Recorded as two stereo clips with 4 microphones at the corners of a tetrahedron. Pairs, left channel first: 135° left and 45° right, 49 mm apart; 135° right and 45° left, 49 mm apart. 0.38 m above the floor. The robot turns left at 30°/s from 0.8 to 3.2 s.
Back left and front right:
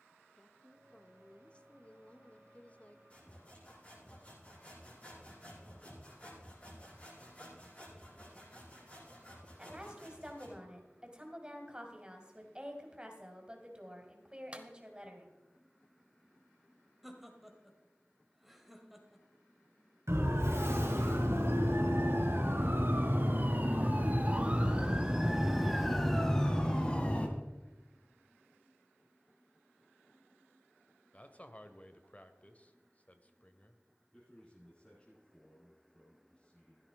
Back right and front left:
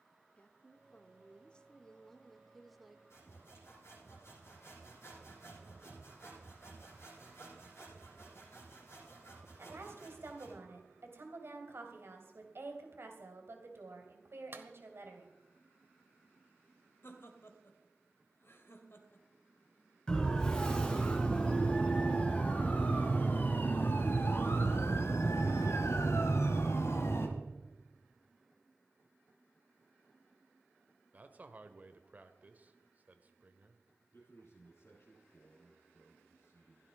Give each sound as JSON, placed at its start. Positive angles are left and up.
{"t": 0.4, "sound": "a woman speaking", "azimuth_deg": -170, "distance_m": 0.8}
{"t": 3.1, "sound": "sawing", "azimuth_deg": -165, "distance_m": 8.0}
{"t": 9.6, "sound": "a woman speaking", "azimuth_deg": 25, "distance_m": 2.5}
{"t": 14.5, "sound": "a clap", "azimuth_deg": 20, "distance_m": 1.4}
{"t": 17.0, "sound": "laughter", "azimuth_deg": -135, "distance_m": 2.0}
{"t": 20.1, "sound": "a siren", "azimuth_deg": -65, "distance_m": 4.0}
{"t": 31.1, "sound": "a man speaking", "azimuth_deg": 90, "distance_m": 1.3}
{"t": 34.1, "sound": "a man speaking", "azimuth_deg": -155, "distance_m": 8.5}